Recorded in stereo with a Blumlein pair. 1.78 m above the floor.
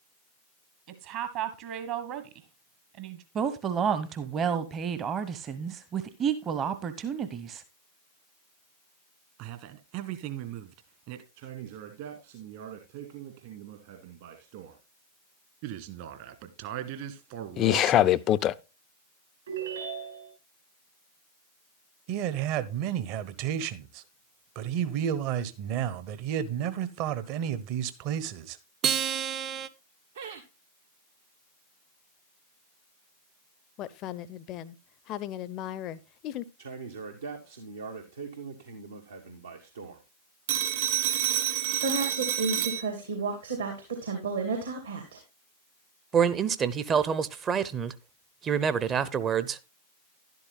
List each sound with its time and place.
0.9 s a woman speaking: 45° right, 1.5 m
3.4 s a woman speaking: 25° right, 1.0 m
9.4 s a man speaking: 45° right, 1.6 m
11.4 s a man speaking: 50° right, 2 m
15.6 s a man speaking: 50° right, 1.9 m
17.6 s a man speaking: 30° left, 0.6 m
19.5 s a ringtone: 65° right, 5 m
22.1 s a man speaking: 45° right, 1.2 m
28.8 s a guitar: 30° right, 0.8 m
30.1 s laughter: 60° right, 1.2 m
33.8 s a woman speaking: 35° left, 0.7 m
36.6 s a man speaking: 70° right, 1.5 m
40.5 s a phone ringing: 55° right, 2.5 m
41.8 s a woman speaking: 70° right, 2.5 m
46.1 s a man speaking: 25° right, 0.8 m